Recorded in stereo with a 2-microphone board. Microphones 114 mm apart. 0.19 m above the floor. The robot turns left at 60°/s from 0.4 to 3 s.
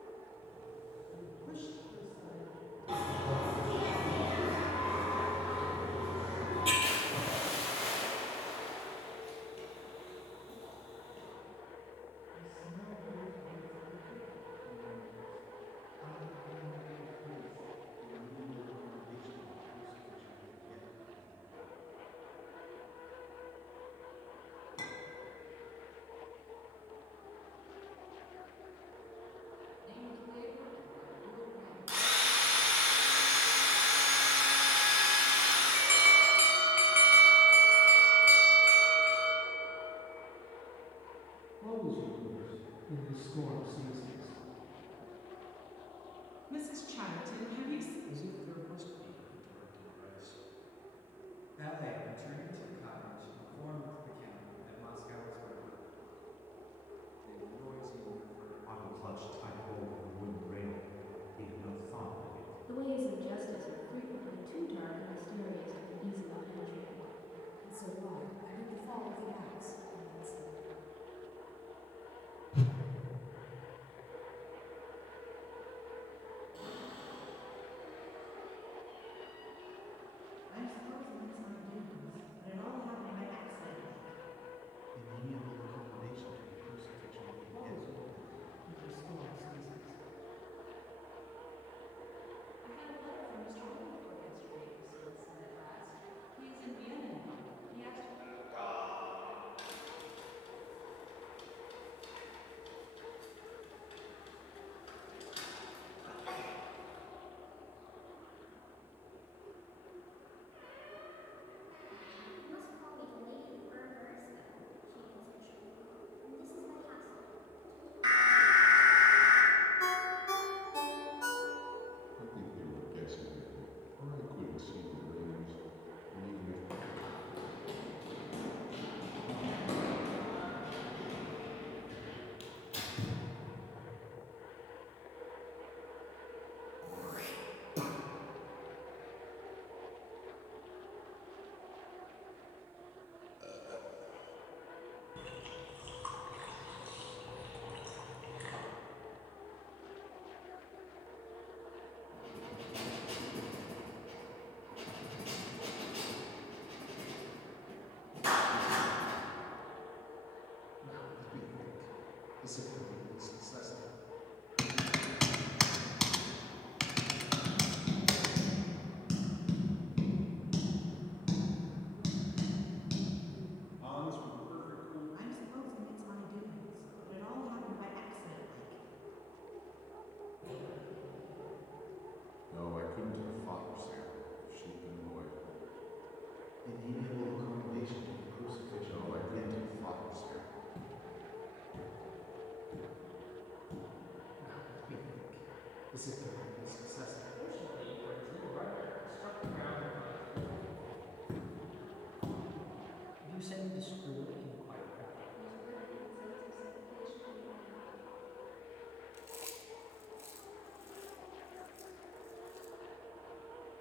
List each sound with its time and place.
1.1 s a woman speaking: 35° left (ahead or behind), 2.5 m; by 2.8 s 45° right (ahead or behind), 2.5 m
2.9 s a bell: 65° right (ahead or behind), 1.7 m; by 6.7 s 60° right (ahead or behind), 1.7 m
6.8 s a splash: 60° left (ahead or behind), 2.5 m
12.3 s a man speaking: 45° left (ahead or behind), 1.9 m
18.0 s a man speaking: centre (ahead or behind), 2.5 m
24.8 s a clink: 40° left (ahead or behind), 0.7 m
29.8 s a woman speaking: 40° right (ahead or behind), 2.0 m
31.9 s a drill: 20° right (ahead or behind), 1.8 m
35.7 s an alarm: 20° right (ahead or behind), 1.2 m
41.6 s a man speaking: 10° left (ahead or behind), 1.3 m
46.5 s a woman speaking: 25° right (ahead or behind), 1.5 m
48.1 s a man speaking: 30° right (ahead or behind), 1.3 m
51.6 s a man speaking: 20° left (ahead or behind), 2.5 m
57.2 s a man speaking: 30° left (ahead or behind), 1.2 m
58.7 s a man speaking: 25° left (ahead or behind), 1.9 m
62.7 s a woman speaking: 40° left (ahead or behind), 1.5 m
67.6 s a woman speaking: 20° left (ahead or behind), 1.3 m
72.5 s a whoosh: 60° left (ahead or behind), 0.5 m
76.5 s a cupboard door: 50° left (ahead or behind), 2.5 m
80.5 s a woman speaking: 40° right (ahead or behind), 2.5 m
85.0 s a man speaking: 10° left (ahead or behind), 1.0 m
87.5 s a man speaking: 30° left (ahead or behind), 1.2 m
92.6 s a woman speaking: 10° right (ahead or behind), 1.7 m
98.2 s singing: 50° right (ahead or behind), 2.5 m
99.6 s a crack: 55° left (ahead or behind), 1.2 m
106.1 s a sneeze: centre (ahead or behind), 1.4 m
110.5 s a squeak: 55° right (ahead or behind), 1.7 m
112.4 s a woman speaking: 25° right (ahead or behind), 2.5 m
118.0 s an alarm: 40° right (ahead or behind), 1.1 m
119.8 s a ringtone: 25° left (ahead or behind), 0.7 m
122.2 s a man speaking: 45° right (ahead or behind), 1.4 m
126.7 s running footsteps: 10° left (ahead or behind), 0.8 m; by 132.2 s 80° left, 5 m
132.4 s tearing paper: 80° left, 1.7 m
136.8 s throat clearing: 75° right (ahead or behind), 1.3 m
143.4 s a bird: 35° right (ahead or behind), 0.7 m
145.2 s chewing: 15° right (ahead or behind), 1.1 m
152.1 s breathing: 60° right (ahead or behind), 1.7 m
158.2 s a clap: 65° right (ahead or behind), 2.5 m
160.8 s a man speaking: 30° left (ahead or behind), 1.4 m
164.6 s typing on a keyboard: 5° left (ahead or behind), 0.5 m
167.4 s tapping: 5° left (ahead or behind), 1.8 m
173.8 s a man speaking: 65° left (ahead or behind), 2.5 m
175.1 s a woman speaking: 35° right (ahead or behind), 1.4 m
180.4 s cutlery clinking: 20° right (ahead or behind), 2.0 m
182.5 s a man speaking: 20° left (ahead or behind), 1.1 m
186.7 s a man speaking: 45° right (ahead or behind), 2 m
188.9 s a man speaking: 30° left (ahead or behind), 1.4 m
190.8 s footsteps: 55° left (ahead or behind), 2 m; by 193.8 s 85° left, 3.5 m
194.4 s a man speaking: 15° right (ahead or behind), 1.5 m
197.4 s a man speaking: 25° left (ahead or behind), 1.1 m
199.4 s footsteps: 10° left (ahead or behind), 2.5 m; by 202.3 s 65° right (ahead or behind), 1.7 m
203.2 s a man speaking: 5° right (ahead or behind), 1.1 m
205.4 s a woman speaking: 40° right (ahead or behind), 2.5 m
209.1 s chewing: 25° right (ahead or behind), 0.6 m